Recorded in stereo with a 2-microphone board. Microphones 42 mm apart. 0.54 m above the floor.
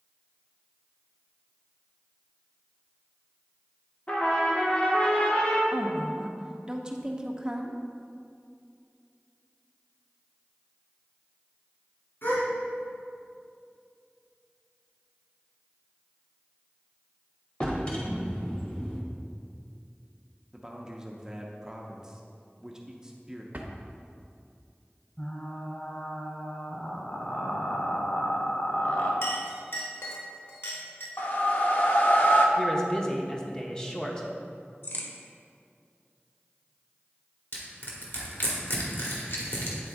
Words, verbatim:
Aw, don't you think he'll come? The boundaries of that province, which eats spirit. You're as busy as the day is short.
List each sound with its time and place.
4.1 s a trumpet: 30° left (ahead or behind), 1.0 m
5.7 s a woman speaking: 20° right (ahead or behind), 0.6 m
12.2 s a gasp: 65° left (ahead or behind), 2.5 m
17.6 s a drawer: 25° left (ahead or behind), 1.3 m
20.5 s a man speaking: 15° right (ahead or behind), 0.6 m
23.5 s a drawer: 45° right (ahead or behind), 0.8 m
25.2 s frying: 45° left (ahead or behind), 1.0 m
29.2 s a clink: 70° left (ahead or behind), 1.1 m
31.2 s a whoosh: 45° left (ahead or behind), 0.6 m
32.6 s a man speaking: 20° left (ahead or behind), 0.9 m
34.8 s a crack: 60° left (ahead or behind), 0.8 m
37.5 s crushing: 60° left (ahead or behind), 1.4 m